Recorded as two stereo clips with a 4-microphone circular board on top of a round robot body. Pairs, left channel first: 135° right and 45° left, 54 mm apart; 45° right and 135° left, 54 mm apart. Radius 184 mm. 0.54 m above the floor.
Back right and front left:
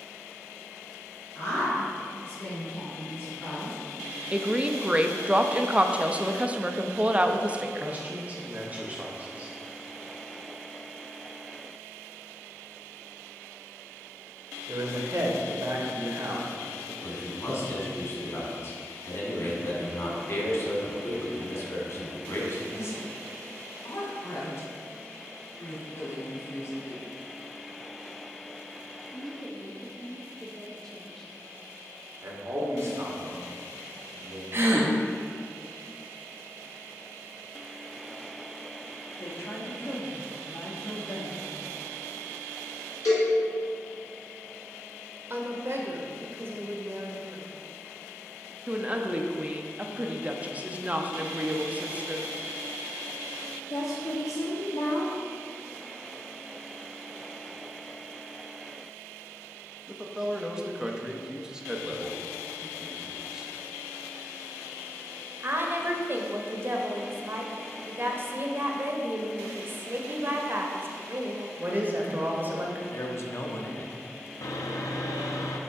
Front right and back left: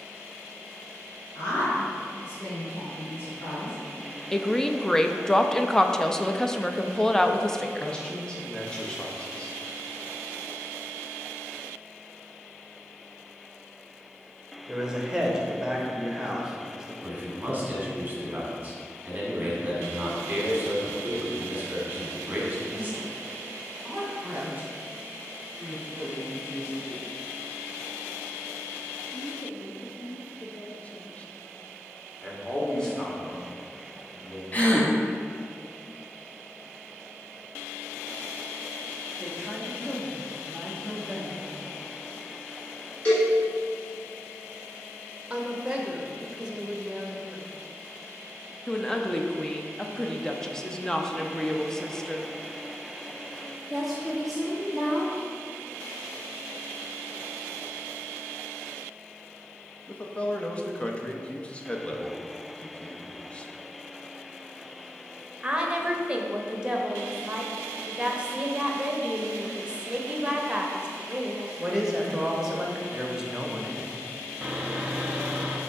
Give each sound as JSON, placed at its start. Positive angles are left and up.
{"t": 1.4, "sound": "a woman speaking", "azimuth_deg": -95, "distance_m": 2.0}
{"t": 4.3, "sound": "a woman speaking", "azimuth_deg": 20, "distance_m": 0.6}
{"t": 7.8, "sound": "a man speaking", "azimuth_deg": 15, "distance_m": 0.9}
{"t": 14.7, "sound": "a man speaking", "azimuth_deg": 55, "distance_m": 1.1}
{"t": 17.0, "sound": "a man speaking", "azimuth_deg": -165, "distance_m": 2.0}
{"t": 22.7, "sound": "a woman speaking", "azimuth_deg": -165, "distance_m": 2.0}
{"t": 29.1, "sound": "a woman speaking", "azimuth_deg": -65, "distance_m": 1.2}
{"t": 32.2, "sound": "a man speaking", "azimuth_deg": 30, "distance_m": 1.7}
{"t": 34.5, "sound": "a gasp", "azimuth_deg": 10, "distance_m": 1.1}
{"t": 39.2, "sound": "a woman speaking", "azimuth_deg": -125, "distance_m": 1.7}
{"t": 43.0, "sound": "a cowbell", "azimuth_deg": -115, "distance_m": 1.6}
{"t": 45.3, "sound": "a woman speaking", "azimuth_deg": 65, "distance_m": 1.1}
{"t": 48.7, "sound": "a woman speaking", "azimuth_deg": 20, "distance_m": 0.8}
{"t": 53.7, "sound": "a woman speaking", "azimuth_deg": -140, "distance_m": 0.9}
{"t": 59.9, "sound": "a man speaking", "azimuth_deg": -20, "distance_m": 0.9}
{"t": 65.4, "sound": "a woman speaking", "azimuth_deg": 65, "distance_m": 1.1}
{"t": 71.6, "sound": "a man speaking", "azimuth_deg": 55, "distance_m": 1.4}
{"t": 72.9, "sound": "a man speaking", "azimuth_deg": -155, "distance_m": 0.9}
{"t": 74.4, "sound": "sawing", "azimuth_deg": -155, "distance_m": 0.5}